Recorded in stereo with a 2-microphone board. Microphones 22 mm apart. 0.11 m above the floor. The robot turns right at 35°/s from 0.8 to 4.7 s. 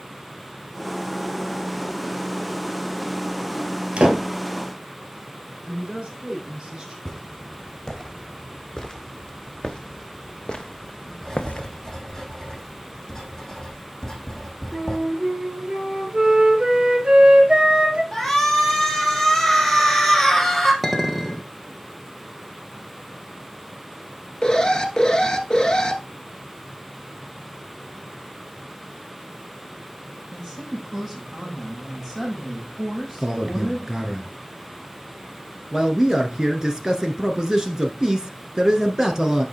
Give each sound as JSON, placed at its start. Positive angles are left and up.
{"t": 4.0, "sound": "a door slam", "side_deg": -60, "distance_m": 1.8}
{"t": 5.7, "sound": "a woman speaking", "side_deg": -40, "distance_m": 3.5}
{"t": 7.0, "sound": "footsteps", "side_deg": 20, "distance_m": 2.5}
{"t": 11.2, "sound": "writing", "side_deg": 15, "distance_m": 5.5}
{"t": 14.7, "sound": "a flute", "side_deg": -45, "distance_m": 2.0}
{"t": 18.1, "sound": "a shout", "side_deg": 5, "distance_m": 2.5}
{"t": 20.8, "sound": "a clink", "side_deg": 0, "distance_m": 1.6}
{"t": 24.4, "sound": "an alarm", "side_deg": 35, "distance_m": 1.1}
{"t": 30.3, "sound": "a woman speaking", "side_deg": -15, "distance_m": 4.5}
{"t": 33.2, "sound": "a man speaking", "side_deg": -25, "distance_m": 1.3}